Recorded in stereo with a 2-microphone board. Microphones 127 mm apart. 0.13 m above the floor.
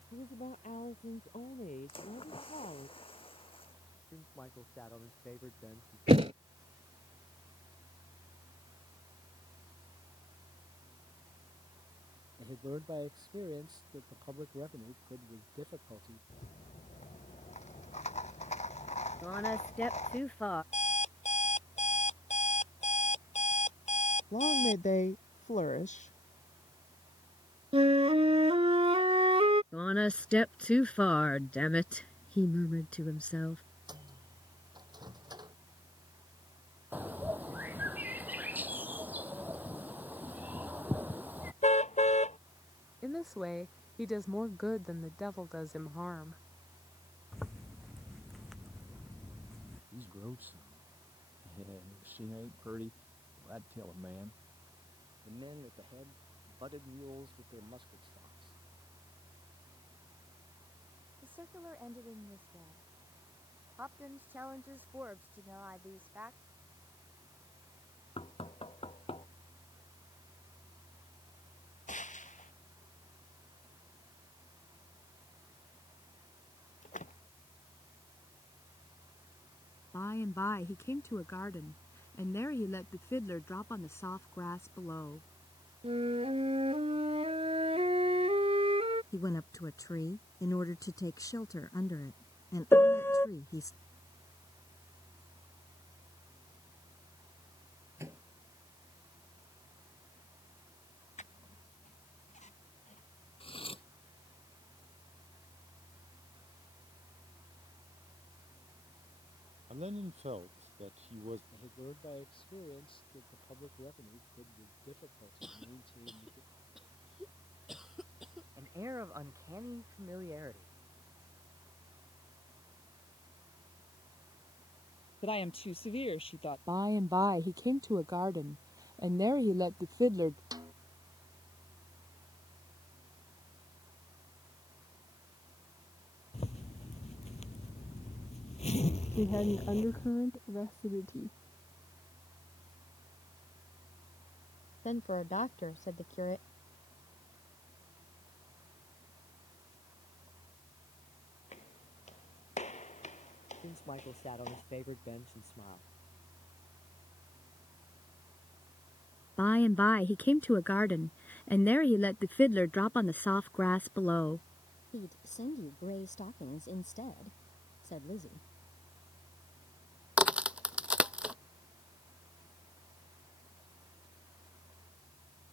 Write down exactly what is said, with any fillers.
He was about Allison's own age, rather tall. Since Michael sat on his favorite bench, he said, I had learned by experience that the public revenue could with difficulty. Gone a step too far. Long may they flourish. Gone a step too far, damn it, he murmured to himself. In this way, he does more good than the devil does him harm. He's gross. Yeah, she ain't pretty. I'd tell a man. The men at the head butted mules with their musket stocks. The circular ended in this way. Hopkins challenges Forbes to deny these facts. By and by he came to a garden, and there he let the fiddler drop on the soft grass below. He went up to a tree in order to take shelter under it, and on that tree he... Lenin felt that he was had learned by experience that the public revenue could with difficulty maintain an air of uncanny familiarity. But I am too severe, she thought. By and by he came to a garden, and there he let the fiddler... He had an undercurrent of acidity. Send for a doctor, said the curate. Prince Michael sat on his favorite bench and smiled. By and by he came to a garden, and there he let the fiddler drop on the soft grass below. He'd send you gray stockings instead, said Lizzie.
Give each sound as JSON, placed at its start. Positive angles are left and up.
{"t": 0.1, "sound": "a woman speaking", "side_deg": 80}
{"t": 1.9, "sound": "a splash", "side_deg": 45}
{"t": 4.1, "sound": "a man speaking", "side_deg": 10}
{"t": 6.1, "sound": "a thud", "side_deg": -55}
{"t": 12.4, "sound": "a man speaking", "side_deg": -30}
{"t": 16.3, "sound": "a rattle", "side_deg": 65}
{"t": 19.2, "sound": "a woman speaking", "side_deg": 10}
{"t": 20.7, "sound": "an alarm clock", "side_deg": 65}
{"t": 24.3, "sound": "a woman speaking", "side_deg": 75}
{"t": 27.7, "sound": "a flute", "side_deg": -50}
{"t": 29.7, "sound": "a woman speaking", "side_deg": 10}
{"t": 33.9, "sound": "a microwave", "side_deg": -35}
{"t": 36.9, "sound": "a bird", "side_deg": -15}
{"t": 41.6, "sound": "a car horn", "side_deg": 65}
{"t": 43.0, "sound": "a woman speaking", "side_deg": 0}
{"t": 47.3, "sound": "a zipper", "side_deg": 5}
{"t": 49.9, "sound": "a man speaking", "side_deg": -15}
{"t": 55.2, "sound": "a man speaking", "side_deg": -40}
{"t": 61.2, "sound": "a woman speaking", "side_deg": -15}
{"t": 68.2, "sound": "knocking", "side_deg": 50}
{"t": 71.9, "sound": "a gunshot", "side_deg": 80}
{"t": 76.8, "sound": "a splash", "side_deg": 85}
{"t": 79.9, "sound": "a woman speaking", "side_deg": 20}
{"t": 85.8, "sound": "a flute", "side_deg": -55}
{"t": 89.1, "sound": "a woman speaking", "side_deg": 30}
{"t": 92.7, "sound": "a piano", "side_deg": 20}
{"t": 98.0, "sound": "a microwave", "side_deg": -25}
{"t": 101.2, "sound": "a squeak", "side_deg": 70}
{"t": 103.4, "sound": "cutlery clinking", "side_deg": 45}
{"t": 109.7, "sound": "a man speaking", "side_deg": -60}
{"t": 111.5, "sound": "a man speaking", "side_deg": 45}
{"t": 115.4, "sound": "a cough", "side_deg": 0}
{"t": 118.6, "sound": "a man speaking", "side_deg": -25}
{"t": 125.2, "sound": "a woman speaking", "side_deg": 50}
{"t": 126.7, "sound": "a woman speaking", "side_deg": -30}
{"t": 130.5, "sound": "a snare drum", "side_deg": -30}
{"t": 136.3, "sound": "a zipper", "side_deg": 60}
{"t": 139.1, "sound": "a woman speaking", "side_deg": 20}
{"t": 144.8, "sound": "a woman speaking", "side_deg": 75}
{"t": 151.5, "sound": "footsteps", "side_deg": 65}
{"t": 153.6, "sound": "a man speaking", "side_deg": 60}
{"t": 159.4, "sound": "a woman speaking", "side_deg": 15}
{"t": 164.9, "sound": "a woman speaking", "side_deg": 75}
{"t": 170.2, "sound": "a crack", "side_deg": -10}